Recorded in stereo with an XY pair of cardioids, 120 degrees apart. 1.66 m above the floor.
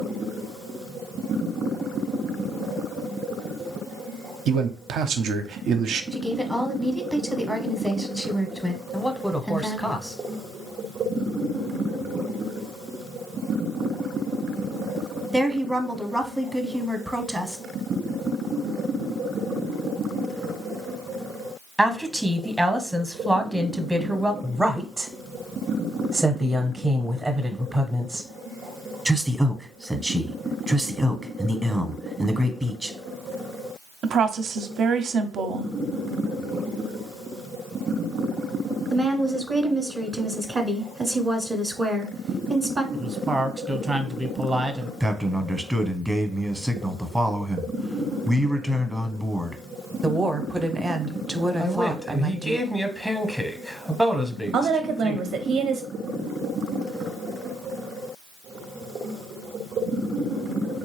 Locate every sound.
4.5 s a man speaking: 65° right, 0.6 m
6.1 s a woman speaking: straight ahead, 0.7 m
8.9 s a man speaking: straight ahead, 0.7 m
15.3 s a woman speaking: 5° right, 0.8 m
21.8 s a woman speaking: 10° right, 0.8 m
24.4 s a woman speaking: 10° right, 0.6 m
29.1 s a man speaking: 5° right, 0.8 m
34.0 s a woman speaking: 55° right, 0.6 m
38.9 s a woman speaking: 20° right, 0.7 m
42.9 s a man speaking: 15° right, 0.7 m
45.0 s a man speaking: 5° right, 0.8 m
50.0 s a woman speaking: 20° right, 0.7 m
51.6 s a man speaking: 5° right, 0.7 m
54.5 s a woman speaking: 65° right, 0.6 m